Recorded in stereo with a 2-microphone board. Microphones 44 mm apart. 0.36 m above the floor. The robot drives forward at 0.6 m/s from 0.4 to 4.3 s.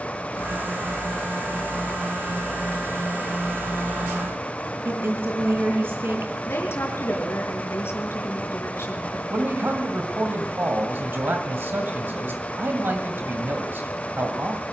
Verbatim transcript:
In incident leader, you speak. They talk together and brainstorm to come up with action. When we come to reporting falls and gelatinous substances, I'd like it to be noticed how often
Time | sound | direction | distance
4.8 | a woman speaking | 55° right (ahead or behind) | 3.5 m
6.5 | a woman speaking | 75° left (ahead or behind) | 5 m
9.3 | a man speaking | 60° right (ahead or behind) | 2 m